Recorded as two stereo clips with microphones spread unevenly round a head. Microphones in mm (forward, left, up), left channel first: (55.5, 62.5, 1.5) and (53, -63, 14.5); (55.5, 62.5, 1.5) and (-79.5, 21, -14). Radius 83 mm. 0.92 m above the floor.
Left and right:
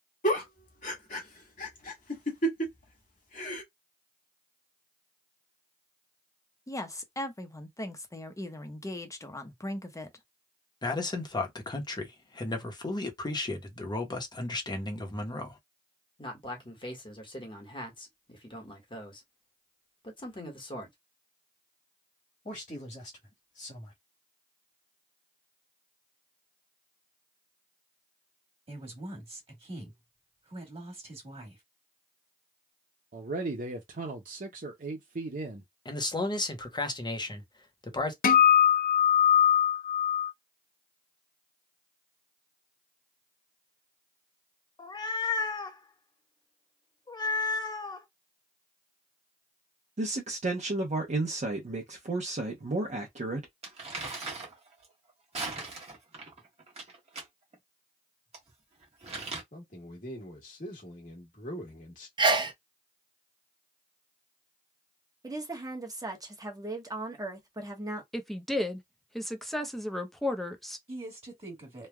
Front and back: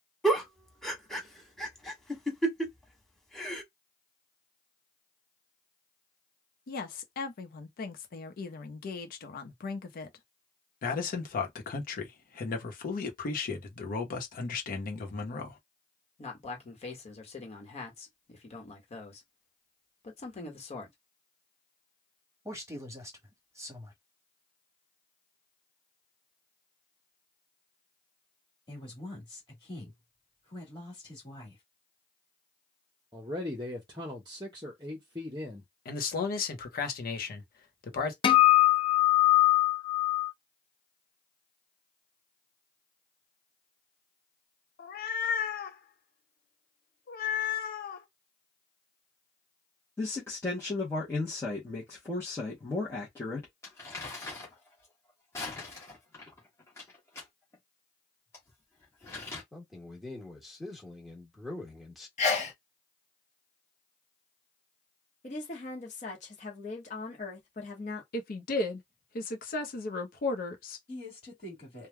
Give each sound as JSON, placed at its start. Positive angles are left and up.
{"t": 0.2, "sound": "a giggle", "azimuth_deg": 100, "distance_m": 1.2}
{"t": 6.7, "sound": "a woman speaking", "azimuth_deg": 30, "distance_m": 0.8}
{"t": 10.8, "sound": "a man speaking", "azimuth_deg": 40, "distance_m": 1.0}
{"t": 16.2, "sound": "a man speaking", "azimuth_deg": 55, "distance_m": 1.3}
{"t": 22.4, "sound": "a man speaking", "azimuth_deg": 130, "distance_m": 1.5}
{"t": 28.7, "sound": "a woman speaking", "azimuth_deg": -45, "distance_m": 1.6}
{"t": 33.1, "sound": "a man speaking", "azimuth_deg": -100, "distance_m": 0.6}
{"t": 35.9, "sound": "a man speaking", "azimuth_deg": 35, "distance_m": 1.0}
{"t": 38.2, "sound": "a guitar", "azimuth_deg": 75, "distance_m": 0.5}
{"t": 44.8, "sound": "a cat meowing", "azimuth_deg": 30, "distance_m": 0.7}
{"t": 50.0, "sound": "a man speaking", "azimuth_deg": -60, "distance_m": 0.8}
{"t": 53.6, "sound": "crumpling", "azimuth_deg": -55, "distance_m": 1.3}
{"t": 59.5, "sound": "a man speaking", "azimuth_deg": 110, "distance_m": 1.2}
{"t": 62.2, "sound": "a sneeze", "azimuth_deg": -35, "distance_m": 0.8}
{"t": 65.2, "sound": "a woman speaking", "azimuth_deg": -30, "distance_m": 1.1}
{"t": 68.1, "sound": "a woman speaking", "azimuth_deg": 5, "distance_m": 0.8}
{"t": 70.9, "sound": "a woman speaking", "azimuth_deg": -40, "distance_m": 1.7}